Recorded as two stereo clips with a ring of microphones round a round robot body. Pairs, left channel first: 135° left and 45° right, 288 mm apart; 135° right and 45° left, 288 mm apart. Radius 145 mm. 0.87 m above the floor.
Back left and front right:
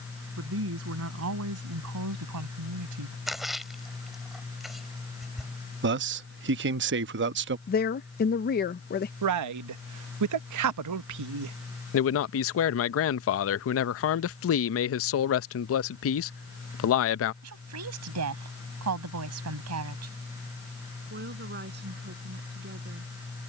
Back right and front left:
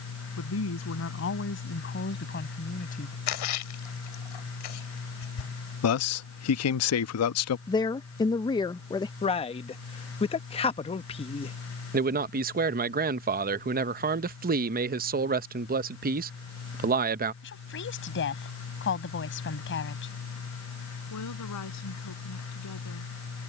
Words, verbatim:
but these were not always imposed upon community. Thus, he came safe without stop. There, in the rear, where they ride, with a capital P. It would not be square to my grandfather, who never harmed a flea, may his soul rest in blessed peace, to lie about. "You shall freeze to death," called the voice from the carriage. Boil the rice and coconut together.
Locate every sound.
0.4 s a woman speaking: 90° right; by 3.2 s 70° right
3.3 s a splash: 135° right
5.8 s a man speaking: 95° right
7.7 s a woman speaking: 160° left
9.2 s a man speaking: 65° right
11.9 s a man speaking: 100° left
17.4 s a woman speaking: 85° right
21.1 s a woman speaking: 100° right